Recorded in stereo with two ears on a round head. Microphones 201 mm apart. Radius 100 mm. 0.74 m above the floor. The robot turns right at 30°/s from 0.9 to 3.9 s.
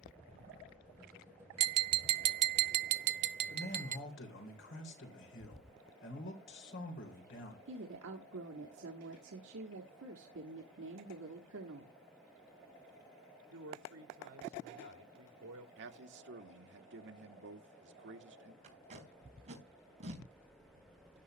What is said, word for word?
The man halted on the crest of the hill and looked somberly down. He had outgrown it somewhat since she had first been nicknamed the Little Colonel. Two or three times a night, Boyle Patty Sterling had given him both his greatest interest.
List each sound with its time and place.
1.6 s tapping: 65° right (ahead or behind), 0.8 m; by 4.0 s 35° right (ahead or behind), 0.8 m
3.5 s a man speaking: 45° left (ahead or behind), 3.5 m; by 7.6 s 55° left (ahead or behind), 3.5 m
7.7 s a woman speaking: 60° right (ahead or behind), 1.6 m
13.5 s a man speaking: 70° right (ahead or behind), 1.6 m
15.8 s a man speaking: 55° right (ahead or behind), 1.6 m
18.6 s tape being pulled: 30° right (ahead or behind), 4 m